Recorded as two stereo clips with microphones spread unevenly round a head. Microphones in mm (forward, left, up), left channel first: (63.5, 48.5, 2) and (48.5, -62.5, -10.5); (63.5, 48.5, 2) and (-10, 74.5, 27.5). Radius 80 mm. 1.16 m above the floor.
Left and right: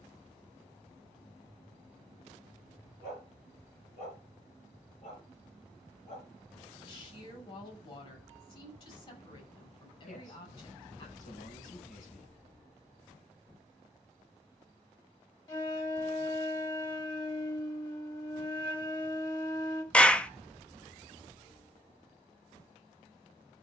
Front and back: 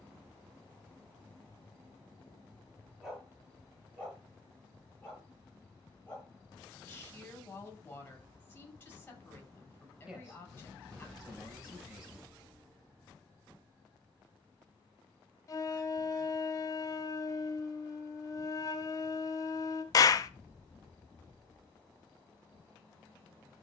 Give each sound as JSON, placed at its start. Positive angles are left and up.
{"t": 3.0, "sound": "a dog barking", "azimuth_deg": 75, "distance_m": 7.0}
{"t": 6.8, "sound": "a woman speaking", "azimuth_deg": 45, "distance_m": 7.0}
{"t": 10.1, "sound": "a man speaking", "azimuth_deg": 80, "distance_m": 5.0}
{"t": 15.5, "sound": "a flute", "azimuth_deg": 30, "distance_m": 2.5}
{"t": 19.9, "sound": "a clap", "azimuth_deg": 0, "distance_m": 0.7}